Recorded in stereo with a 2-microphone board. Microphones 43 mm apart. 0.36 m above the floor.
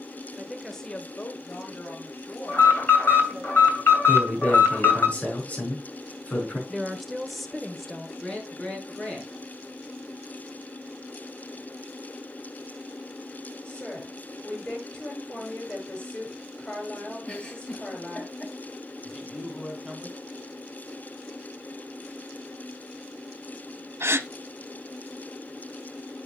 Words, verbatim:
I think I see a boat yonder on the shore. Yeah, we barricaded ourselves and for the pre- There are still spitting stones. Grant, grant, grant. Sir, we beg to inform you that the suit Carlisle versus Carlisle. Is it you who have come with?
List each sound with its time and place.
0.4 s a woman speaking: 15° right (ahead or behind), 1.1 m; by 3.5 s 75° left (ahead or behind), 4 m
2.5 s an alarm: 55° left (ahead or behind), 2.5 m
4.1 s a man speaking: 35° left (ahead or behind), 5 m
6.7 s a woman speaking: centre (ahead or behind), 1.2 m
8.2 s a man speaking: 20° left (ahead or behind), 4.5 m
13.7 s a woman speaking: 25° left (ahead or behind), 6.5 m
17.2 s a giggle: 30° left (ahead or behind), 2 m
19.0 s a man speaking: 5° left (ahead or behind), 4 m
24.0 s a gasp: 75° right (ahead or behind), 0.8 m